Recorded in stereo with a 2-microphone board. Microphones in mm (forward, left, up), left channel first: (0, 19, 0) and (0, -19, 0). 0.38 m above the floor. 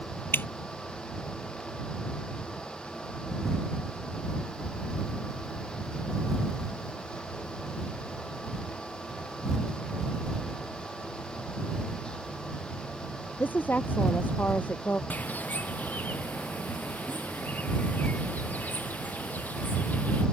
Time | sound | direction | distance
0.3 | dripping | 65° left (ahead or behind) | ?
13.4 | a woman speaking | 55° left (ahead or behind) | ?
15.1 | a bird | 50° left (ahead or behind) | ?